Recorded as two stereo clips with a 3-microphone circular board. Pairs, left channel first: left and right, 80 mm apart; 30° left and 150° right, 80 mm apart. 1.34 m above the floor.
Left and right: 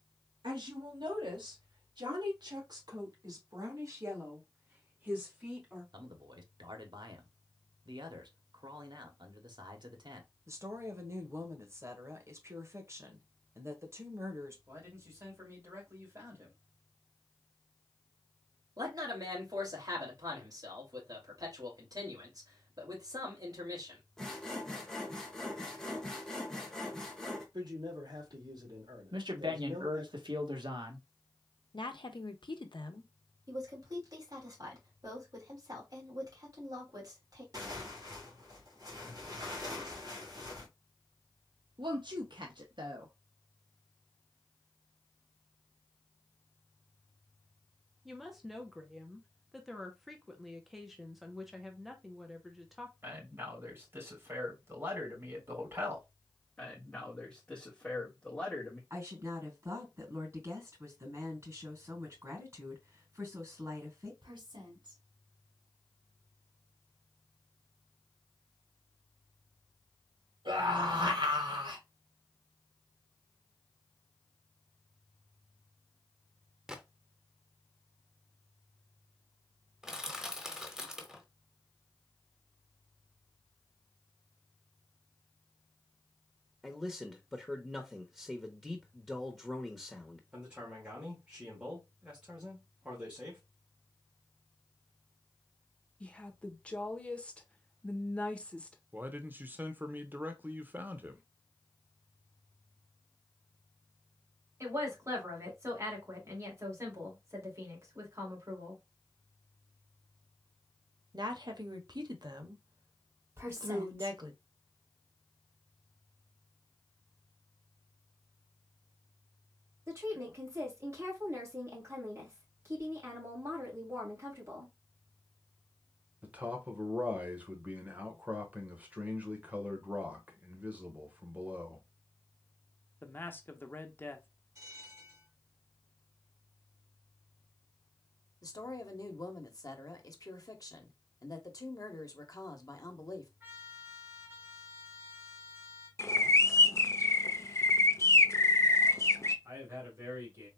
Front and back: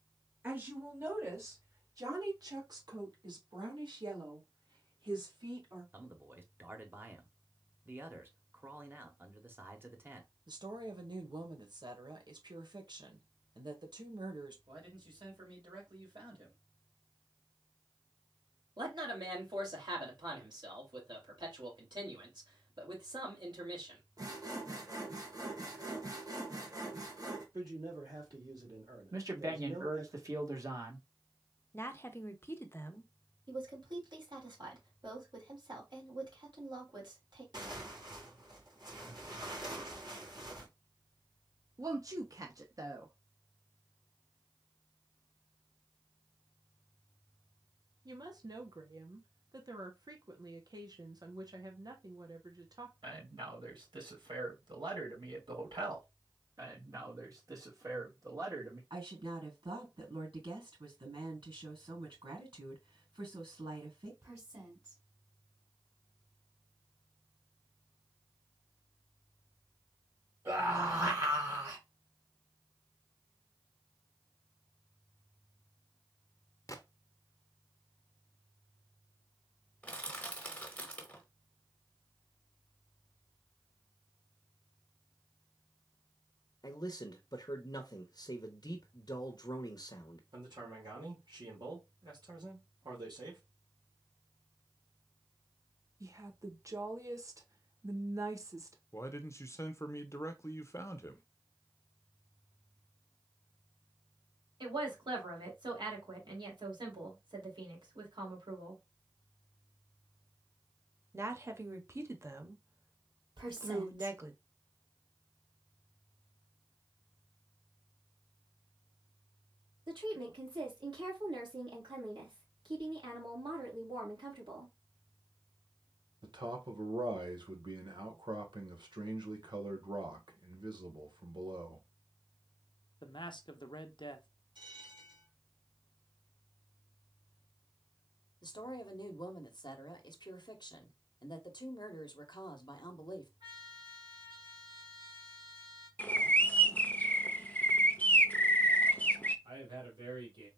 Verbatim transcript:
As you will notice, Johnny Chuck's coat is brownish yellow. His feet are... Some of the boys darted by him, the others crawling out under the sides of the tent. The story of a nude woman, et cetera is pure fiction, and that the two murders... Why didn't you send for me directly you found him? Let not a man force a habit upon himself with a perpetual continuance, but with some intermission. But you never have to use it in earnest. Mister Benyon no urged the fielders on. Not having repeated them, he was completely satisfied, both with himself and with Captain Lockwood's take. Won't you catch it, though? You must know, Graham, that there are frequently occasions on which I have nothing whatever to talk about. And now there's this affair of the letter to me at the hotel. And now there's this affair of the letter to me. I should not have thought that Lord De Guest was the man to show so much gratitude for so slight a fee. Percent. Ah! I listened, but heard nothing, save a deep, dull, droning sound. And the Tarmangani, she and Bull? asked Tarzan. Are they safe? He had the jolliest, the nicest... Why didn't you send for me directly you found him? It was clever of it, so adequate, and yet so simple, said the Phoenix, with calm approval. Not having repeated them... Percent. Negligent. The treatment consists in careful nursing and cleanliness, keeping the animal moderately warm and comfortable. The top of a rise would be an outcropping of strangely colored rock, invisible from below. The mask of the Red Death. The story of a nude woman, et cetera is pure fiction, and that the two murders were caused by unbelief. I have had a very gay...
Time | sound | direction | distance
0.4 | a woman speaking | 85° right | 2.5 m
5.9 | a man speaking | 90° right | 1.1 m
10.5 | a woman speaking | 140° right | 1.1 m
14.7 | a man speaking | 145° right | 2.5 m
18.8 | a man speaking | 130° right | 2.5 m
24.2 | sawing | 175° left | 1.4 m
27.5 | a man speaking | 115° right | 2.5 m
29.1 | a man speaking | 105° right | 1.3 m
31.7 | a woman speaking | 85° left | 0.8 m
33.5 | a woman speaking | 130° right | 2.5 m
37.5 | tearing paper | 125° right | 2.5 m
41.8 | a woman speaking | 110° right | 0.8 m
48.0 | a woman speaking | straight behind | 0.8 m
53.0 | a man speaking | 150° right | 3.5 m
56.6 | a man speaking | 170° left | 1.8 m
58.9 | a woman speaking | 145° right | 3.5 m
64.2 | a woman speaking | 105° right | 2.5 m
70.5 | a scream | 105° right | 2.5 m
76.7 | a gunshot | 10° right | 0.7 m
79.8 | crushing | 15° right | 1.1 m
86.6 | a man speaking | 5° left | 0.7 m
90.3 | a man speaking | 165° right | 2.0 m
96.0 | a woman speaking | 165° left | 1.0 m
98.9 | a man speaking | 25° right | 0.6 m
104.6 | a woman speaking | 145° right | 2.5 m
111.1 | a woman speaking | 100° right | 0.9 m
113.4 | a woman speaking | 150° right | 3 m
119.9 | a woman speaking | 145° right | 3 m
126.2 | a man speaking | 160° right | 1.4 m
133.0 | a man speaking | 25° left | 0.7 m
134.6 | a bell | 140° right | 3 m
138.4 | a woman speaking | 50° left | 0.9 m
143.4 | a trumpet | 150° right | 2.5 m
146.0 | a bird | 85° left | 0.6 m
149.4 | a man speaking | 150° right | 2 m